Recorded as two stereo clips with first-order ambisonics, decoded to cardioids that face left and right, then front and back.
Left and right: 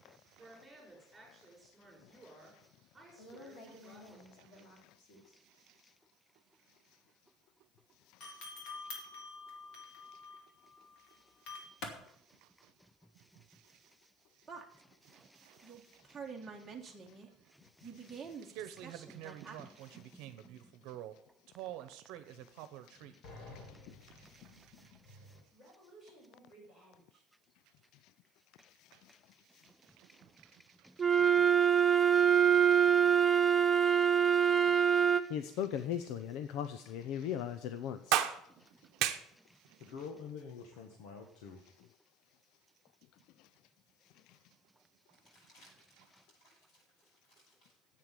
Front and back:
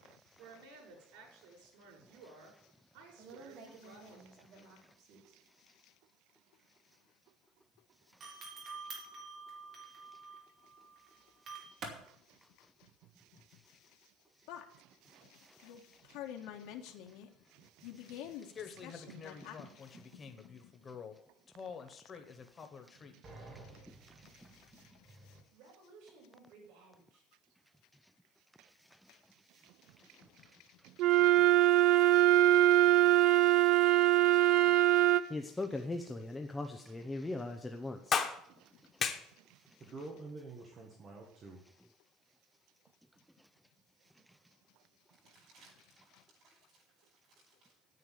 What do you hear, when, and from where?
0.4 s a woman speaking: 170° right, 6 m
3.2 s a woman speaking: 135° left, 4 m
8.2 s a doorbell: 120° left, 3.5 m
11.8 s a clap: 125° left, 2.5 m
14.5 s a woman speaking: 5° right, 1.7 m
18.6 s a man speaking: 65° right, 1.1 m
23.2 s a sliding door: 120° left, 2.5 m
25.5 s a woman speaking: 155° left, 6 m
31.0 s a flute: 165° right, 0.6 m
35.3 s a man speaking: 80° left, 0.7 m
38.1 s a clap: 60° right, 1.0 m
39.8 s a man speaking: 115° left, 1.7 m
45.1 s crumpling: 135° left, 8.5 m